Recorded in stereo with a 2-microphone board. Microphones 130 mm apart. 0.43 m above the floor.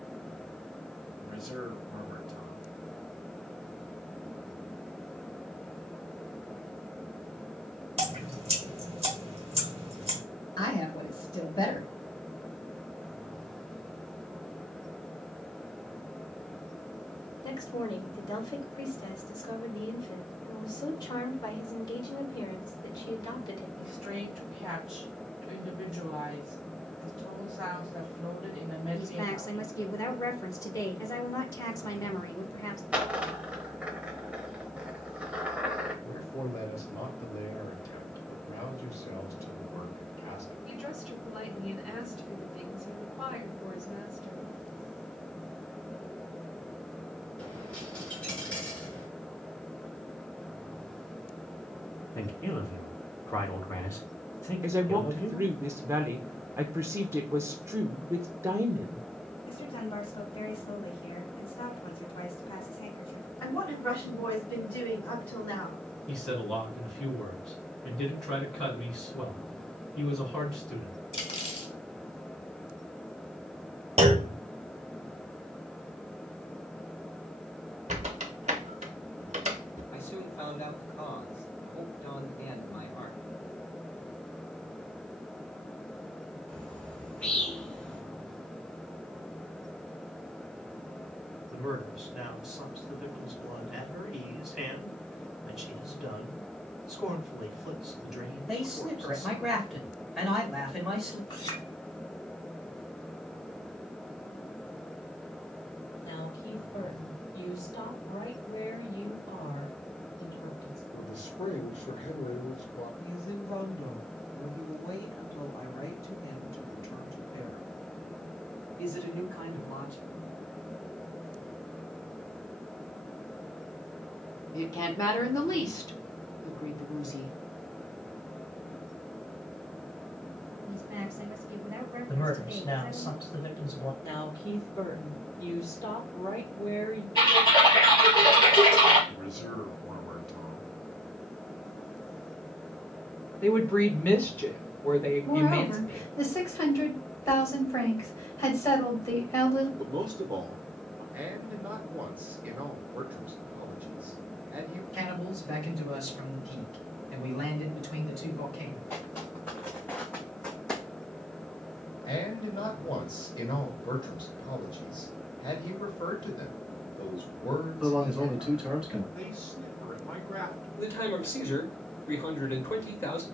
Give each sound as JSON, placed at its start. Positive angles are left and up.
{"t": 1.2, "sound": "a man speaking", "side_deg": 0, "distance_m": 2.5}
{"t": 8.0, "sound": "dripping", "side_deg": -50, "distance_m": 1.1}
{"t": 10.6, "sound": "a woman speaking", "side_deg": 25, "distance_m": 3.5}
{"t": 17.4, "sound": "a woman speaking", "side_deg": 30, "distance_m": 1.5}
{"t": 23.8, "sound": "a woman speaking", "side_deg": -10, "distance_m": 2.5}
{"t": 28.9, "sound": "a woman speaking", "side_deg": 25, "distance_m": 0.9}
{"t": 32.9, "sound": "a dropped coin", "side_deg": -10, "distance_m": 0.9}
{"t": 36.0, "sound": "a man speaking", "side_deg": 25, "distance_m": 1.8}
{"t": 40.6, "sound": "a woman speaking", "side_deg": -5, "distance_m": 3.5}
{"t": 47.4, "sound": "a dropped coin", "side_deg": 10, "distance_m": 2.5}
{"t": 52.1, "sound": "a man speaking", "side_deg": 20, "distance_m": 1.1}
{"t": 54.6, "sound": "a woman speaking", "side_deg": -20, "distance_m": 0.8}
{"t": 59.5, "sound": "a woman speaking", "side_deg": 40, "distance_m": 1.5}
{"t": 63.4, "sound": "a woman speaking", "side_deg": 15, "distance_m": 3.5}
{"t": 66.1, "sound": "a man speaking", "side_deg": 5, "distance_m": 3.0}
{"t": 71.1, "sound": "cutlery clinking", "side_deg": 45, "distance_m": 1.4}
{"t": 74.0, "sound": "a clunk", "side_deg": -50, "distance_m": 1.0}
{"t": 77.9, "sound": "a squeak", "side_deg": -60, "distance_m": 0.8}
{"t": 79.9, "sound": "a man speaking", "side_deg": 15, "distance_m": 1.8}
{"t": 86.5, "sound": "a bird", "side_deg": 10, "distance_m": 3.5}
{"t": 91.5, "sound": "a man speaking", "side_deg": -5, "distance_m": 2.5}
{"t": 98.5, "sound": "a man speaking", "side_deg": 0, "distance_m": 1.5}
{"t": 101.3, "sound": "a clink", "side_deg": 30, "distance_m": 1.6}
{"t": 106.0, "sound": "a woman speaking", "side_deg": 30, "distance_m": 1.6}
{"t": 110.9, "sound": "a man speaking", "side_deg": 35, "distance_m": 1.1}
{"t": 113.0, "sound": "a woman speaking", "side_deg": 25, "distance_m": 3.0}
{"t": 118.8, "sound": "a man speaking", "side_deg": 15, "distance_m": 3.0}
{"t": 124.5, "sound": "a woman speaking", "side_deg": 25, "distance_m": 1.2}
{"t": 130.7, "sound": "a woman speaking", "side_deg": -15, "distance_m": 2.0}
{"t": 132.1, "sound": "a man speaking", "side_deg": 25, "distance_m": 1.8}
{"t": 134.0, "sound": "a woman speaking", "side_deg": 25, "distance_m": 1.4}
{"t": 137.2, "sound": "typing on a keyboard", "side_deg": 30, "distance_m": 3.0}
{"t": 139.1, "sound": "a man speaking", "side_deg": 0, "distance_m": 2.5}
{"t": 143.4, "sound": "a woman speaking", "side_deg": 15, "distance_m": 1.0}
{"t": 145.2, "sound": "a woman speaking", "side_deg": 20, "distance_m": 2.0}
{"t": 149.8, "sound": "a man speaking", "side_deg": -30, "distance_m": 1.1}
{"t": 151.1, "sound": "a man speaking", "side_deg": -15, "distance_m": 1.0}
{"t": 154.9, "sound": "a man speaking", "side_deg": 0, "distance_m": 3.5}
{"t": 158.9, "sound": "footsteps", "side_deg": 15, "distance_m": 2.5}
{"t": 162.1, "sound": "a man speaking", "side_deg": 35, "distance_m": 1.5}
{"t": 167.8, "sound": "a man speaking", "side_deg": -5, "distance_m": 1.4}
{"t": 169.1, "sound": "a man speaking", "side_deg": 10, "distance_m": 1.3}
{"t": 170.8, "sound": "a man speaking", "side_deg": 20, "distance_m": 1.4}